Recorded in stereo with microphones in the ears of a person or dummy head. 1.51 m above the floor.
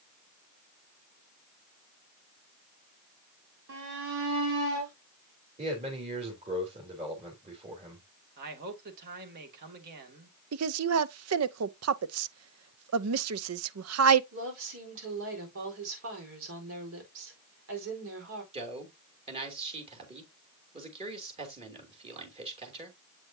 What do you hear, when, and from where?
3.7 s a shout: 65° right (ahead or behind), 3.5 m; by 4.9 s 80° right, 4.5 m
5.6 s a man speaking: 35° right (ahead or behind), 3.5 m
8.4 s a man speaking: 55° right (ahead or behind), 2.5 m
10.5 s a woman speaking: 85° right, 0.7 m
14.3 s a woman speaking: 75° right (ahead or behind), 4 m
18.5 s a man speaking: 30° right (ahead or behind), 3 m